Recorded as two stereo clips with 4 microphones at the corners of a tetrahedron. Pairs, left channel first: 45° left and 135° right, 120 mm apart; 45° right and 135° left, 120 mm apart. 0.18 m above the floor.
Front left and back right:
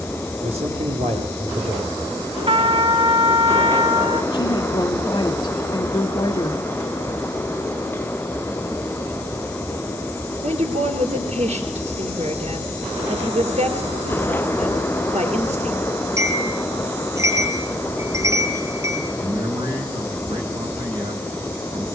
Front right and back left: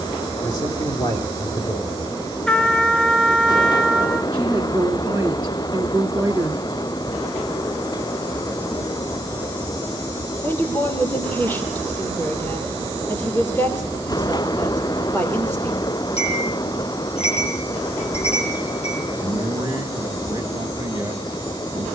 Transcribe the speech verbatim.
There's something white at the door. Please go quiet. I'll go guarding. Winterbourne was impatient to see her again, and he was vexed himself by instinct.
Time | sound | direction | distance
0.4 | a man speaking | 100° right | 7 m
2.5 | a trumpet | 125° right | 1.2 m
4.3 | a woman speaking | 75° left | 1.7 m
10.4 | a woman speaking | 115° right | 4.5 m
16.2 | a bell | 70° right | 6 m
19.2 | a man speaking | 170° right | 3 m